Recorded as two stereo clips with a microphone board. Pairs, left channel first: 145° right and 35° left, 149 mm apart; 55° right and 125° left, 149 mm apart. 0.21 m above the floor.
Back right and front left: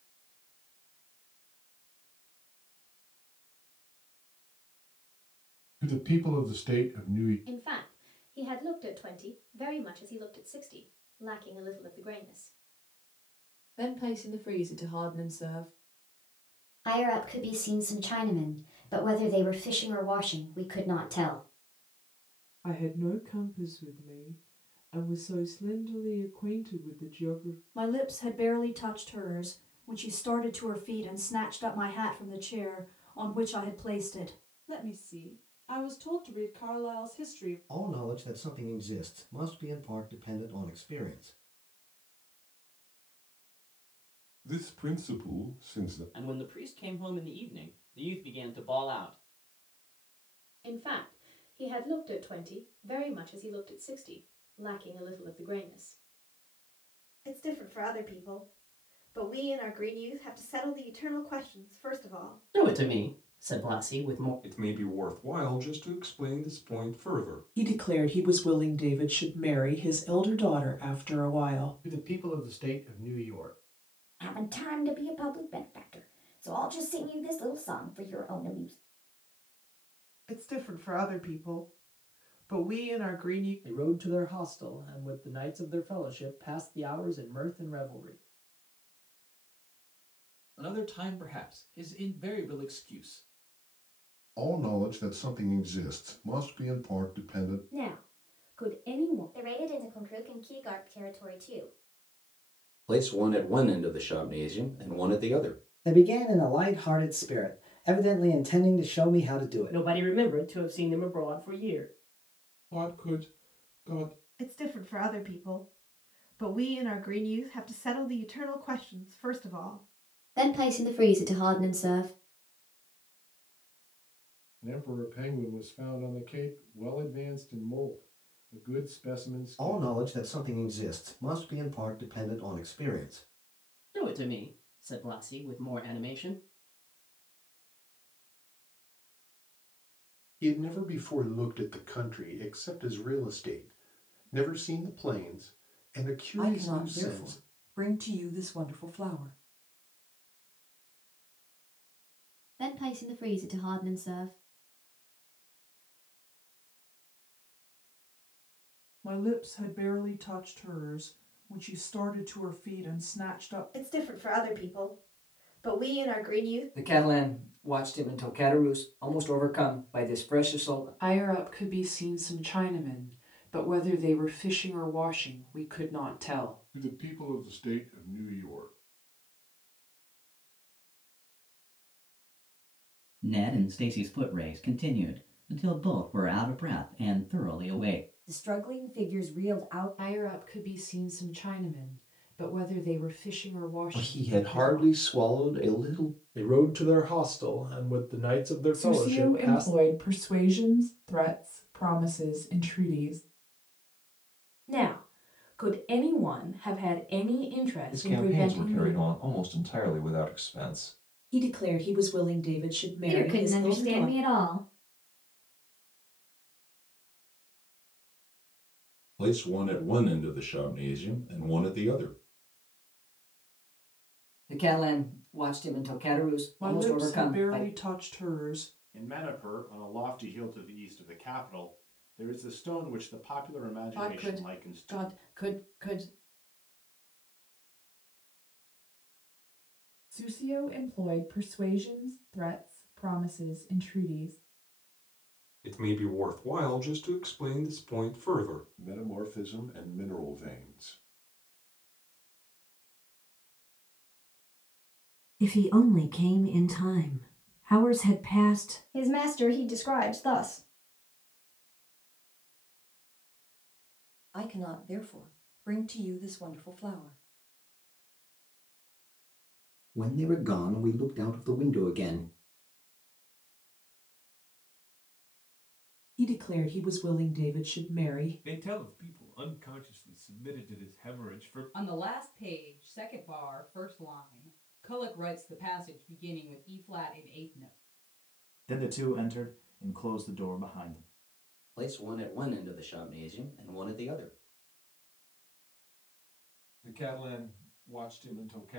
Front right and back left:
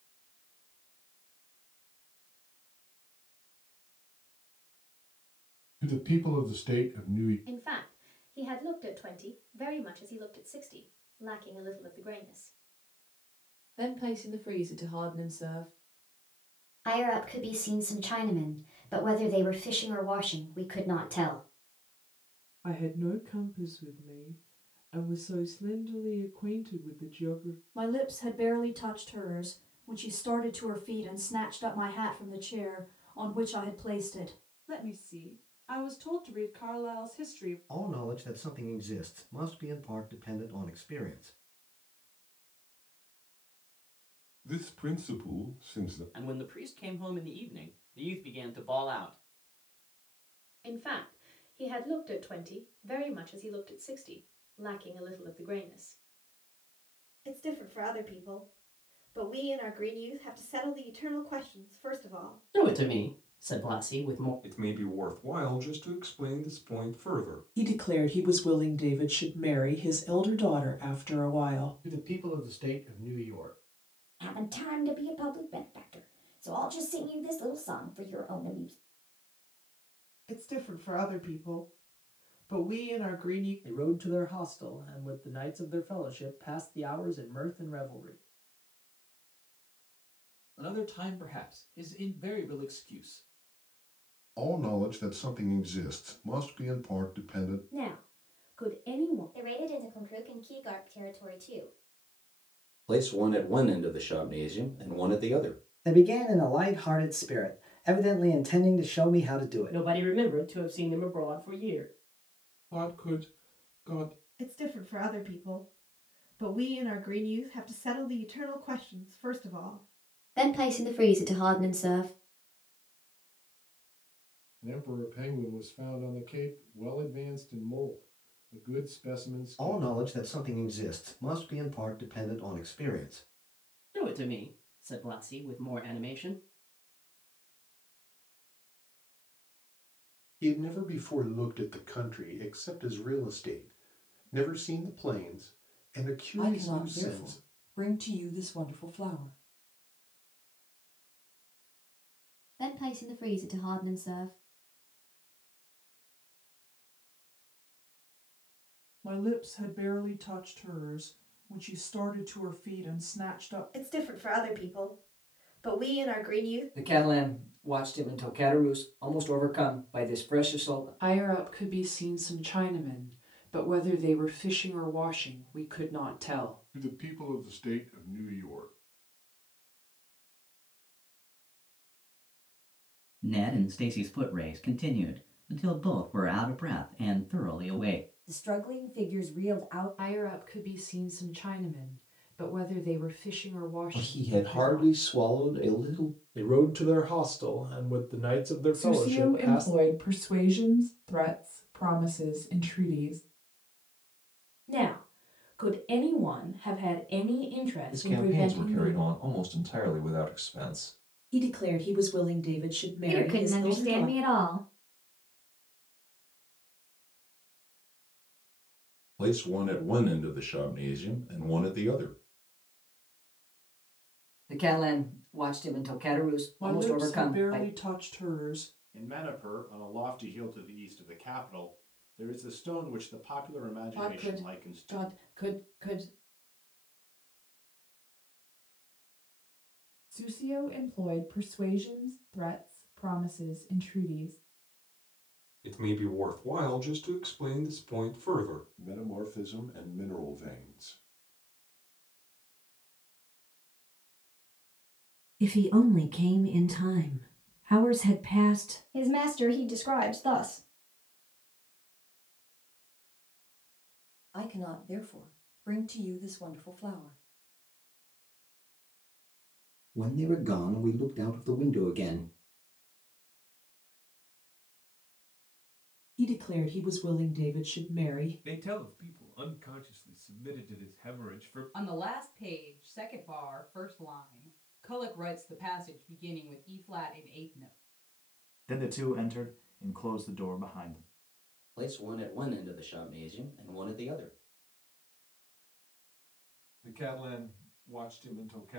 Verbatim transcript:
The people of the state of New York. In fact, he had looked at twenty very much as he looked at sixty, lacking a little of the greyness. Then place in the freezer to harden and serve. Higher up could be seen some Chinamen, but whether they were fishing or washing, we could not tell. I had no compass with me, and was so slenderly acquainted with the geography. My lips had barely touched hers when she started to her feet and snatched up my hat from the chair on which I had placed it. Let me see. I was told to read Carlyle's history. All knowledge that something exists must be in part dependent on experience. This principle, since the... And when the priest came home in the evening, the youth began to bawl out. In fact, he had looked at twenty very much as he looked at sixty, lacking a little of the greyness. It's different for other people, but we in our green youth have to settle the eternal questions first of all. Show it to me, said Blassie with more... It may be worthwhile just to explain this point further. He declared he was willing David should marry his elder daughter after a while. To the people of the state of New York. I haven't time to be a public benefactor, so I'll just sing you this little song for your own amusement. It's different for other people, but we in our green youth... They rode to their hostel, and with the knights of their fellowship passed the hours in mirth and revelry. Another time, perhaps, his invariable excuse. All knowledge that something exists must be in part dependent... Now, could anyone... They raided into Clonkrug and Keegark territory too. Place one at one end of the Shopnasium and one at the other. They began in a light-hearted spirit, evidently intending to show me how to do it. Nobody remembered to have seen them abroad for years. What could God... It's different for other people, but we in our green youth have to settle the eternal questions first of all. Then place in the freezer to harden and serve. An emperor penguin was found on the Cape, well advanced in molt. A good specimen. All knowledge that something exists must be in part dependent on experience. Show it to me, said Blassie with more animation. He had never before looked at the country except as real estate, never seen the plains, and a curious new sense. Bring to you this wonderful flower. Then place in the freezer to harden and serve. My lips had barely touched hers when she started to her feet and snatched up... It's different for other people, but we in our green youth... The Catalan watched him until Caderousse, almost overcome by this fresh assault. Higher up could be seen some Chinamen, but whether they were fishing or washing, we could not tell. To the people of the state of New York. Ned and Stacy's foot race continued until both were out of breath and thoroughly awake. The struggling figures reeled out. Higher up could be seen some Chinamen, but whether they were fishing or washing... He had hardly swallowed a little... They rode to their hostel, and with the knights of their fellowship... Cercio employed persuasions, threats, promises, entreaties. Now, could anyone have had any interest His in campaigns were carried on almost entirely without expense. He declared he was willing David should marry his... You couldn't understand me at all. Place one at one end of the Shopnasium and one at the other. The Catalan watched him until Caderousse, almost overcome. My lips had barely by... touched hers. In Manipur, on a lofty hill to the east of the capital, there is a stone which the popular imagination God could, likens to... God could, could... Cercio employed persuasions, threats, promises, entreaties. It may be worthwhile just to explain this point further. Metamorphism and mineral veins. If he only came in time. Hours had passed. His master he describes thus. I cannot, therefore, bring to you this wonderful flower. When they were gone, we looked out of the window again. He declared he was willing David should marry. They tell of people unconsciously submitted to this hemorrhage for... On the last page, second bar, first line, Kullak writes the passage beginning with E-flat in eighth note. Then the two entered and closed the door behind them. Place one at one end of the Shopnasium and one at the other. The Catalan watched him until...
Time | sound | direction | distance
5.8 | a man speaking | 15° right | 1.4 m
7.5 | a woman speaking | 65° left | 1.3 m
13.8 | a woman speaking | 170° left | 1.6 m
16.9 | a woman speaking | 125° right | 1.1 m
22.6 | a woman speaking | 155° left | 2 m
27.8 | a woman speaking | 160° left | 1.8 m
34.7 | a woman speaking | 150° right | 1.3 m
37.7 | a man speaking | 50° left | 1.7 m
44.5 | a man speaking | 55° left | 1.0 m
46.1 | a man speaking | 145° right | 1.2 m
50.6 | a woman speaking | 40° left | 1.7 m
57.2 | a woman speaking | 145° left | 1.8 m
62.5 | a woman speaking | 15° right | 1.2 m
64.4 | a man speaking | 105° left | 1.5 m
67.6 | a woman speaking | 90° right | 1.0 m
71.8 | a man speaking | 160° left | 1.8 m
74.2 | a woman speaking | 140° left | 1.3 m
80.3 | a woman speaking | 50° right | 1.6 m
83.6 | a man speaking | straight ahead | 1.1 m
90.6 | a man speaking | 50° right | 1.1 m
94.4 | a man speaking | 40° left | 1.2 m
97.7 | a woman speaking | 5° right | 1.6 m
99.3 | a woman speaking | 50° right | 1.7 m
102.9 | a man speaking | 90° left | 1.2 m
105.8 | a man speaking | 140° right | 1.2 m
109.7 | a man speaking | 160° left | 1.5 m
112.7 | a woman speaking | 155° right | 1.8 m
114.4 | a woman speaking | 130° left | 1.7 m
120.4 | a woman speaking | 25° left | 1.3 m
124.6 | a man speaking | 145° left | 1.2 m
129.6 | a man speaking | 20° left | 1.7 m
133.9 | a woman speaking | 120° right | 1.8 m
140.4 | a man speaking | 100° right | 1.0 m
146.4 | a woman speaking | 30° right | 1.5 m
152.6 | a woman speaking | 5° right | 1.4 m
159.0 | a woman speaking | 155° left | 1.0 m
163.7 | a woman speaking | 140° right | 1.2 m
166.8 | a man speaking | 150° left | 1.9 m
171.0 | a woman speaking | 145° left | 2 m
176.7 | a man speaking | 145° right | 1.9 m
183.2 | a man speaking | 45° left | 2 m
188.3 | a woman speaking | 5° right | 1.2 m
190.0 | a woman speaking | 155° right | 1.8 m
193.9 | a man speaking | 65° right | 1.1 m
196.3 | a man speaking | 90° left | 1.4 m
198.7 | a woman speaking | 165° left | 2 m
204.7 | a woman speaking | 115° left | 1.2 m
207.9 | a man speaking | 155° left | 1.6 m
211.3 | a woman speaking | 70° left | 1.4 m
213.1 | a woman speaking | 170° right | 1.8 m
219.2 | a man speaking | 165° right | 2 m
224.5 | a man speaking | 155° right | 1.5 m
226.6 | a woman speaking | 50° right | 1.6 m
228.9 | a man speaking | 135° left | 1.7 m
233.9 | a woman speaking | 125° left | 1.2 m
240.1 | a woman speaking | 15° right | 1.2 m
245.6 | a man speaking | 160° left | 2.0 m
248.8 | a man speaking | 80° right | 1.1 m
255.4 | a woman speaking | 150° left | 2 m
258.9 | a woman speaking | 155° left | 1.4 m
264.3 | a woman speaking | 70° right | 1.1 m
269.9 | a man speaking | 140° left | 2 m
276.2 | a woman speaking | 70° right | 1.5 m
278.4 | a man speaking | 150° left | 2.5 m
281.7 | a woman speaking | 160° right | 2 m
288.7 | a man speaking | 135° right | 1.5 m
291.8 | a man speaking | 165° left | 1.9 m
296.8 | a man speaking | 165° right | 1.7 m